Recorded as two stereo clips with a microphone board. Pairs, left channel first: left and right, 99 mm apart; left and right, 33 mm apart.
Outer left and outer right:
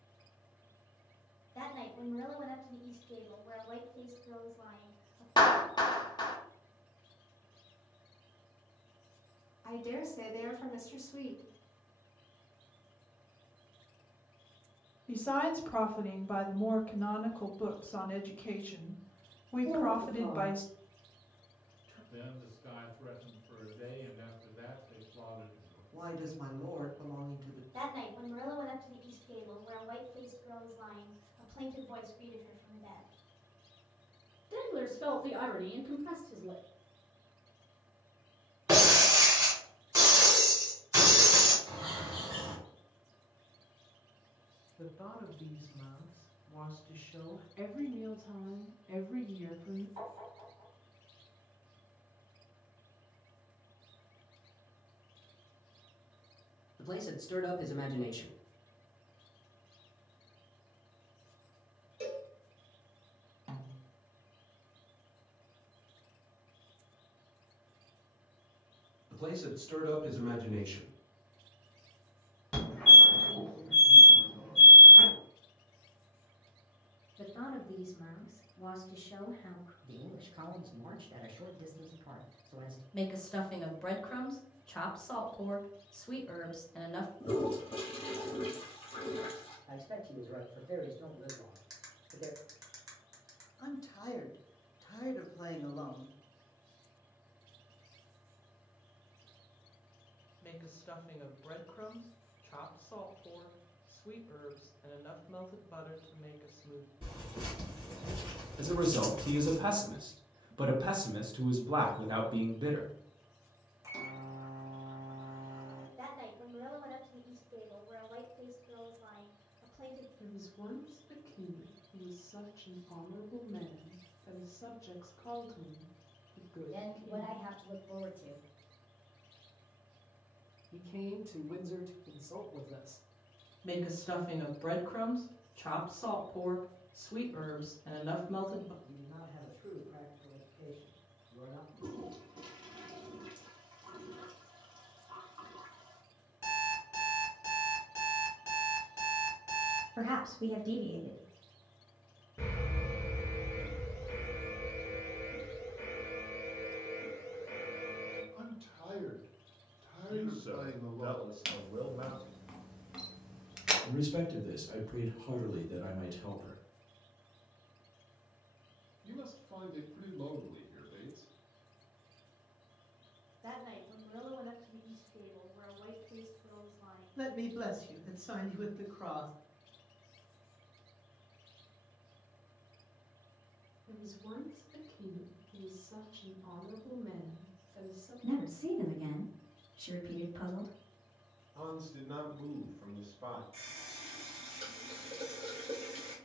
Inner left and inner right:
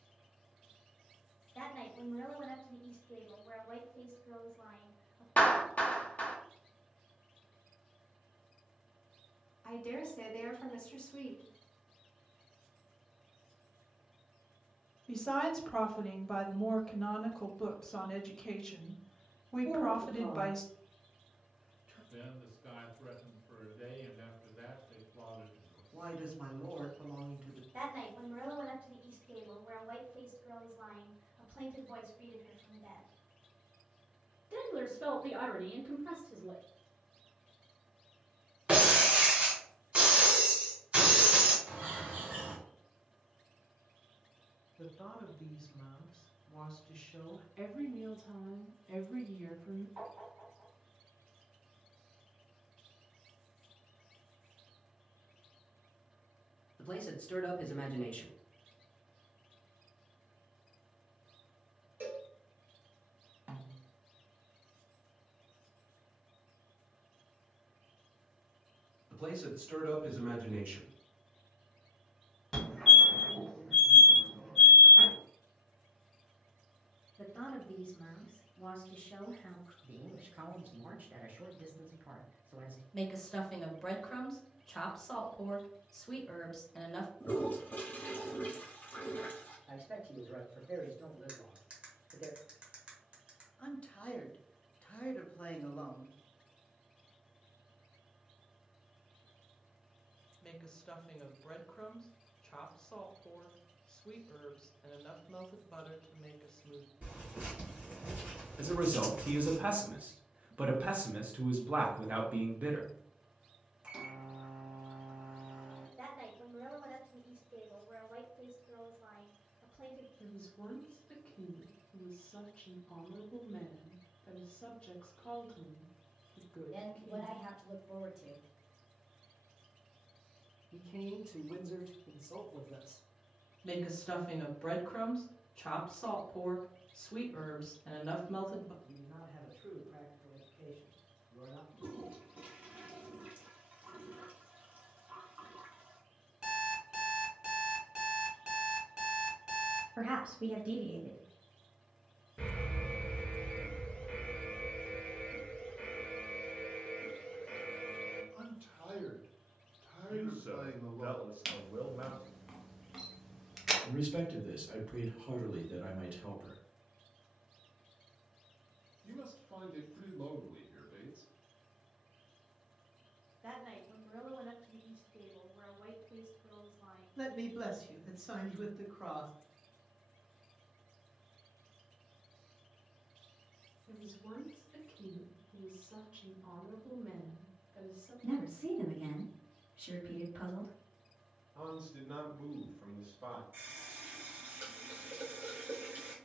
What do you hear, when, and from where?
1.6 s a woman speaking: 35° left (ahead or behind), 0.9 m
5.4 s a clap: 45° left (ahead or behind), 0.6 m
9.6 s a woman speaking: 30° left (ahead or behind), 0.9 m
15.1 s a woman speaking: 15° left (ahead or behind), 0.6 m
19.6 s a woman speaking: 45° right (ahead or behind), 1.5 m
22.1 s a man speaking: 25° right (ahead or behind), 0.9 m
25.9 s a woman speaking: 40° right (ahead or behind), 0.8 m
27.7 s a woman speaking: 65° right (ahead or behind), 1.5 m
34.5 s a woman speaking: 60° right (ahead or behind), 1.3 m
38.7 s breaking glass: 35° right (ahead or behind), 1.4 m
41.7 s a bird: 65° right (ahead or behind), 1.4 m
44.8 s a woman speaking: 15° left (ahead or behind), 0.6 m
47.6 s a woman speaking: 15° right (ahead or behind), 1.1 m
50.0 s tapping: 70° right (ahead or behind), 1.6 m
56.8 s a man speaking: 40° left (ahead or behind), 0.7 m
62.0 s a cowbell: 75° right (ahead or behind), 0.8 m
63.5 s a snare drum: 80° right, 0.5 m
69.1 s a man speaking: 60° right (ahead or behind), 1.7 m
72.5 s a fire alarm: 5° left (ahead or behind), 1.3 m
77.2 s a woman speaking: 35° left (ahead or behind), 0.6 m
79.8 s a man speaking: 55° right (ahead or behind), 0.8 m
82.9 s a woman speaking: 5° left (ahead or behind), 0.7 m
87.2 s a toilet flushing: 75° left (ahead or behind), 0.7 m
89.7 s a man speaking: 55° right (ahead or behind), 1.1 m
91.3 s cutlery clinking: 40° right (ahead or behind), 0.9 m
93.6 s a man speaking: 40° left (ahead or behind), 0.5 m
100.4 s a woman speaking: 20° left (ahead or behind), 0.5 m
107.0 s tearing paper: 60° right (ahead or behind), 1.5 m
108.6 s a man speaking: 50° right (ahead or behind), 0.6 m
113.8 s a microwave: 30° right (ahead or behind), 0.8 m
116.0 s a woman speaking: 35° right (ahead or behind), 1.0 m
120.2 s a woman speaking: 35° left (ahead or behind), 0.5 m
126.7 s a woman speaking: 15° right (ahead or behind), 0.5 m
130.7 s a man speaking: 25° right (ahead or behind), 1.0 m
133.6 s a woman speaking: 15° left (ahead or behind), 0.7 m
138.8 s a man speaking: 60° right (ahead or behind), 1.0 m
141.7 s a toilet flushing: 50° right (ahead or behind), 0.5 m
146.4 s an alarm clock: 30° right (ahead or behind), 1.1 m
150.0 s a woman speaking: 40° right (ahead or behind), 0.5 m
152.4 s an alarm: 30° left (ahead or behind), 0.6 m
158.3 s a man speaking: 75° right (ahead or behind), 1.2 m
160.1 s a man speaking: 55° right (ahead or behind), 0.5 m
161.4 s a camera shutter: 5° right (ahead or behind), 0.6 m
163.8 s a man speaking: 40° right (ahead or behind), 1.1 m
169.0 s a man speaking: 55° right (ahead or behind), 0.8 m
173.4 s a woman speaking: 40° right (ahead or behind), 0.8 m
177.2 s a man speaking: 10° right (ahead or behind), 0.8 m
183.9 s a woman speaking: 40° right (ahead or behind), 1.2 m
188.2 s a woman speaking: 65° right (ahead or behind), 1.8 m
191.6 s a man speaking: 35° right (ahead or behind), 1.1 m
193.5 s a running tap: 80° right, 0.7 m